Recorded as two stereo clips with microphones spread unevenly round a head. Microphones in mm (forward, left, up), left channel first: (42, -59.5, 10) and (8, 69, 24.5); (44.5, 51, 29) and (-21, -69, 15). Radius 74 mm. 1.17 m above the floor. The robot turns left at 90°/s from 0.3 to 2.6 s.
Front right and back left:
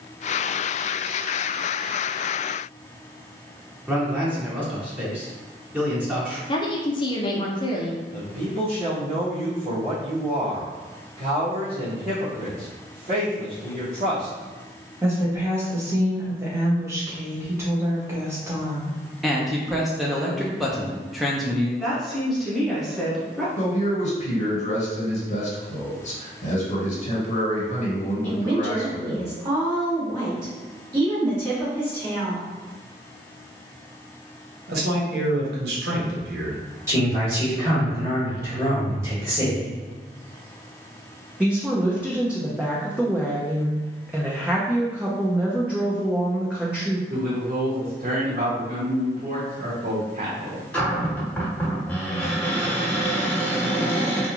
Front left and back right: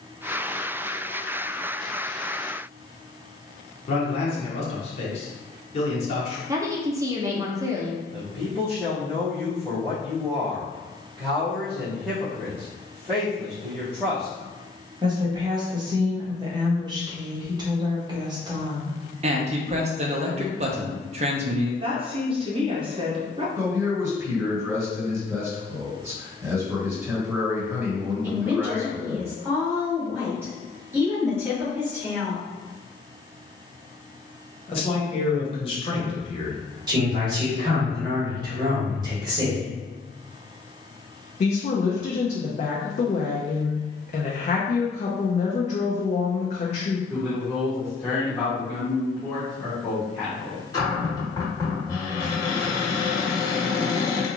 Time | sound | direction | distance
3.9 | a man speaking | 25° left | 1.0 m
6.5 | a woman speaking | 75° right | 0.7 m
8.1 | a man speaking | 140° left | 1.5 m
15.0 | a woman speaking | straight behind | 0.8 m
19.2 | a man speaking | 165° right | 0.6 m
21.8 | a woman speaking | 160° right | 1.1 m
23.6 | a man speaking | 50° right | 1.3 m
28.2 | a woman speaking | 165° left | 1.9 m
34.7 | a man speaking | 115° left | 1.2 m
36.9 | a man speaking | straight behind | 1.9 m
41.4 | a woman speaking | 20° left | 0.6 m
47.1 | a man speaking | 140° left | 1.4 m
50.7 | a cupboard door | 10° left | 1.1 m